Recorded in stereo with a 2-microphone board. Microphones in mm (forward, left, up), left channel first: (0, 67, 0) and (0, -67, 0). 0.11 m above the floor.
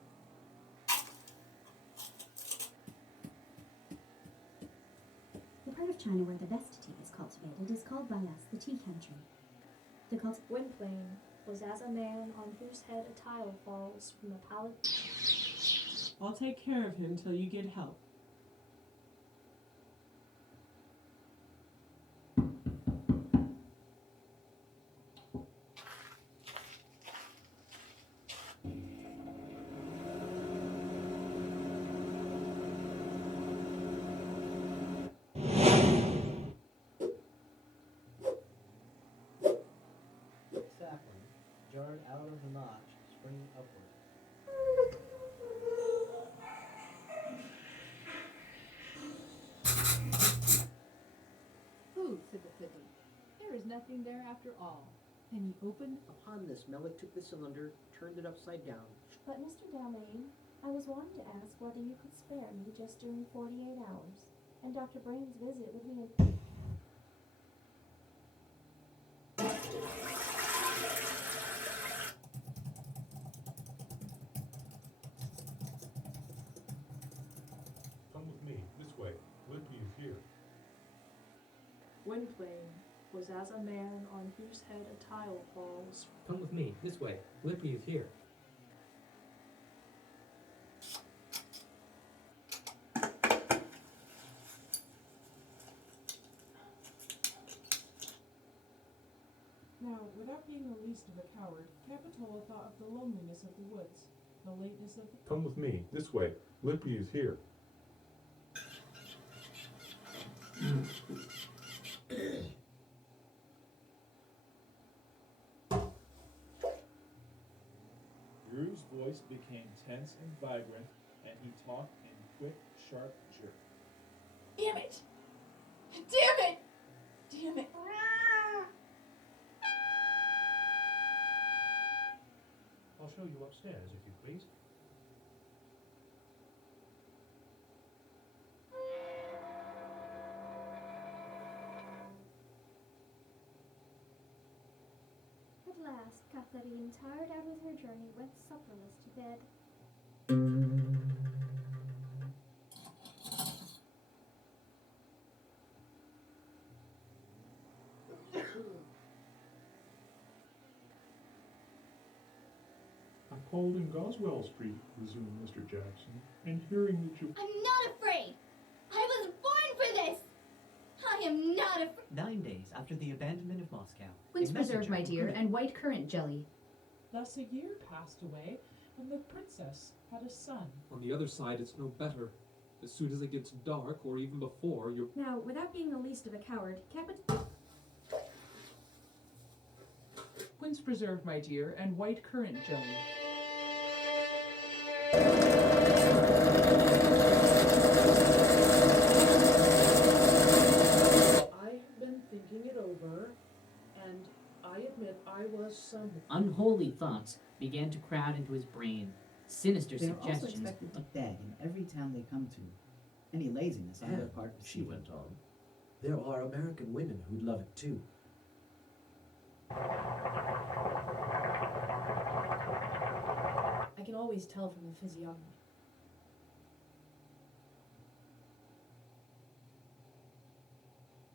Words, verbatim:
The part of China where the best tea is cultivated is called by us the tea country. The cult- Gwynplaine was as a man on whose head a tile falls from the palace. I'll take care of him till you get help. Jarred out of the notch, springing upward. Food, said the fiddler. There is nothing there after all. Then he opened. Upon this, Melek took the cylinder, turned it upside down. But Mister Dalmain, I was wanting to ask whether you could spare me just during forty-eight hours, and Doctor Brain's visit would be in... Gwynplaine was as a man on whose head a tile falls. Come with me, this way. Lippy is here. Now, without being the least of a coward, Capitola thought of the loneliness of the woods, the lateness of the... Come with me, this way. Lippy is here. Drew's voice became tense and vibrant, and he talked in quick, sharp jerks. Damn it! Damn it! Damn it! I'll show you upstairs, if you please. At last, Catherine, tired out with her journey, went supperless to bed. I'm called in Goswell Street, resumed Mister Jackson, and hearing that you... I'm not afraid! I was born for this! I am not afraid! Nine days after the abandonment of Moscow. Quince preserve, my dear, and white currant jelly. Thus a year passed away, and the princess had a son. On the other side, it's no better. As soon as it gets dark, or even before, you're... Now, without being the least of a coward, Capit... Quince preserve, my dear, and white currant jelly. Thinking it over, and I admit I was some... Unholy thoughts began to crowd into his brain. Sinister They're suggestions... They're also expected to beg in every town they come to. Any laziness on their part... She went on. There are American women who'd love it too. I can always tell from the physiognomy.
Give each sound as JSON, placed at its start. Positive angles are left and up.
{"t": 0.9, "sound": "chewing", "side_deg": 25, "distance_m": 1.6}
{"t": 2.9, "sound": "footsteps", "side_deg": -70, "distance_m": 0.6}
{"t": 5.7, "sound": "a woman speaking", "side_deg": -30, "distance_m": 1.8}
{"t": 10.5, "sound": "a woman speaking", "side_deg": -20, "distance_m": 1.8}
{"t": 14.8, "sound": "a bird", "side_deg": -25, "distance_m": 0.5}
{"t": 16.2, "sound": "a woman speaking", "side_deg": -45, "distance_m": 1.9}
{"t": 22.4, "sound": "tapping", "side_deg": 30, "distance_m": 1.5}
{"t": 25.8, "sound": "footsteps", "side_deg": -5, "distance_m": 0.7}
{"t": 28.6, "sound": "a microwave", "side_deg": -40, "distance_m": 1.7}
{"t": 35.4, "sound": "a whoosh", "side_deg": -50, "distance_m": 0.6}
{"t": 37.0, "sound": "a whoosh", "side_deg": -75, "distance_m": 1.1}
{"t": 40.7, "sound": "a man speaking", "side_deg": -50, "distance_m": 2.0}
{"t": 44.5, "sound": "laughter", "side_deg": -20, "distance_m": 1.8}
{"t": 49.6, "sound": "writing", "side_deg": -55, "distance_m": 2.0}
{"t": 52.0, "sound": "a woman speaking", "side_deg": -30, "distance_m": 1.8}
{"t": 56.1, "sound": "a man speaking", "side_deg": -15, "distance_m": 1.1}
{"t": 59.3, "sound": "a woman speaking", "side_deg": -40, "distance_m": 1.9}
{"t": 66.2, "sound": "an explosion", "side_deg": -50, "distance_m": 2.0}
{"t": 69.4, "sound": "a toilet flushing", "side_deg": -15, "distance_m": 1.0}
{"t": 72.2, "sound": "typing on a keyboard", "side_deg": -60, "distance_m": 1.7}
{"t": 78.1, "sound": "a man speaking", "side_deg": -40, "distance_m": 2.0}
{"t": 82.0, "sound": "a woman speaking", "side_deg": -10, "distance_m": 1.1}
{"t": 86.2, "sound": "a man speaking", "side_deg": -50, "distance_m": 1.9}
{"t": 90.8, "sound": "a camera shutter", "side_deg": -25, "distance_m": 2.0}
{"t": 93.0, "sound": "a zipper", "side_deg": -20, "distance_m": 0.8}
{"t": 99.8, "sound": "a woman speaking", "side_deg": -40, "distance_m": 2.5}
{"t": 105.3, "sound": "a man speaking", "side_deg": -30, "distance_m": 1.8}
{"t": 108.5, "sound": "a bird", "side_deg": -10, "distance_m": 1.6}
{"t": 112.1, "sound": "a cough", "side_deg": 5, "distance_m": 1.7}
{"t": 115.7, "sound": "dishes clattering", "side_deg": -35, "distance_m": 1.4}
{"t": 118.5, "sound": "a man speaking", "side_deg": -50, "distance_m": 1.7}
{"t": 124.6, "sound": "a shout", "side_deg": -40, "distance_m": 1.9}
{"t": 127.7, "sound": "a cat meowing", "side_deg": -90, "distance_m": 0.9}
{"t": 129.6, "sound": "a trumpet", "side_deg": 45, "distance_m": 0.6}
{"t": 133.0, "sound": "a man speaking", "side_deg": -40, "distance_m": 2.5}
{"t": 138.7, "sound": "a squeak", "side_deg": 0, "distance_m": 0.6}
{"t": 145.7, "sound": "a woman speaking", "side_deg": -20, "distance_m": 1.1}
{"t": 150.3, "sound": "a guitar", "side_deg": -20, "distance_m": 1.1}
{"t": 152.7, "sound": "cutlery clinking", "side_deg": -35, "distance_m": 1.7}
{"t": 158.1, "sound": "a sneeze", "side_deg": -25, "distance_m": 1.3}
{"t": 163.3, "sound": "a man speaking", "side_deg": -25, "distance_m": 1.6}
{"t": 167.4, "sound": "a shout", "side_deg": -35, "distance_m": 1.3}
{"t": 172.1, "sound": "a man speaking", "side_deg": 10, "distance_m": 1.2}
{"t": 174.3, "sound": "a woman speaking", "side_deg": 20, "distance_m": 1.2}
{"t": 177.1, "sound": "a woman speaking", "side_deg": -50, "distance_m": 2.0}
{"t": 180.9, "sound": "a man speaking", "side_deg": -40, "distance_m": 1.7}
{"t": 185.2, "sound": "a woman speaking", "side_deg": 15, "distance_m": 1.6}
{"t": 187.3, "sound": "dishes clattering", "side_deg": -35, "distance_m": 0.9}
{"t": 190.6, "sound": "a woman speaking", "side_deg": 25, "distance_m": 1.3}
{"t": 192.5, "sound": "a violin", "side_deg": -40, "distance_m": 2.0}
{"t": 195.1, "sound": "a drill", "side_deg": 20, "distance_m": 0.6}
{"t": 201.5, "sound": "a woman speaking", "side_deg": -40, "distance_m": 2.0}
{"t": 206.3, "sound": "a man speaking", "side_deg": 5, "distance_m": 1.1}
{"t": 210.0, "sound": "a man speaking", "side_deg": -25, "distance_m": 1.6}
{"t": 214.0, "sound": "a man speaking", "side_deg": 5, "distance_m": 1.7}
{"t": 219.7, "sound": "boiling", "side_deg": 35, "distance_m": 1.0}
{"t": 224.0, "sound": "a woman speaking", "side_deg": -25, "distance_m": 2.0}